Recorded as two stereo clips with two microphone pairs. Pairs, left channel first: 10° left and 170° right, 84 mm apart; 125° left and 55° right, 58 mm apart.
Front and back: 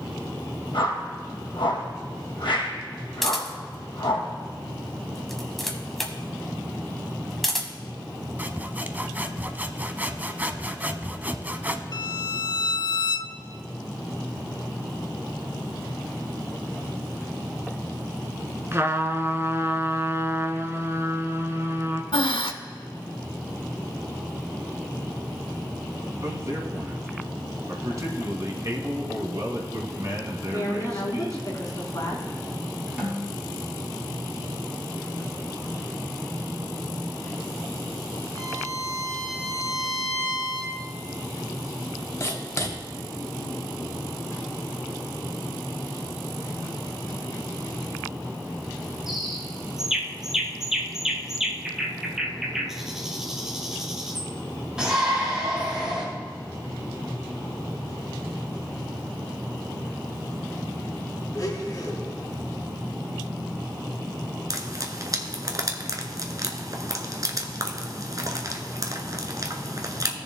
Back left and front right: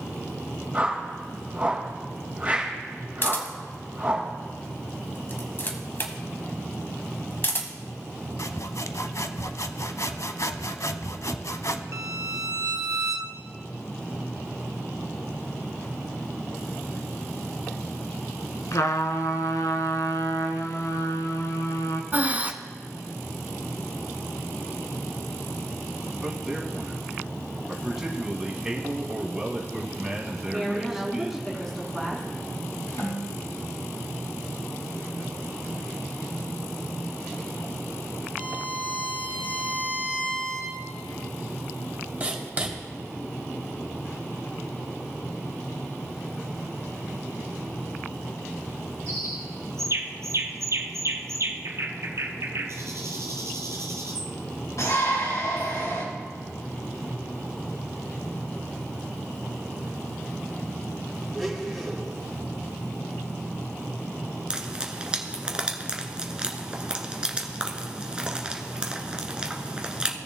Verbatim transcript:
But therefore, a particularly able or well-equipped man of their race is the crystal flask.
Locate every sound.
0.7 s a whoosh: 10° left, 2.5 m
3.2 s a camera shutter: 95° left, 1.3 m
8.4 s sawing: 120° left, 0.5 m
11.9 s a violin: 25° right, 0.6 m
18.7 s a trumpet: 130° left, 0.9 m
22.1 s breathing: 5° left, 0.6 m
26.2 s a man speaking: 135° right, 2 m
30.5 s a woman speaking: 45° left, 2.5 m
33.0 s a snare drum: 110° left, 4.5 m
38.4 s a violin: 170° left, 3 m
42.2 s writing: 10° right, 2.0 m
49.1 s a bird: 85° right, 1.3 m
54.8 s a shout: 110° left, 4.5 m
61.3 s a blender: 40° left, 2.5 m
64.5 s frying: 125° right, 1.1 m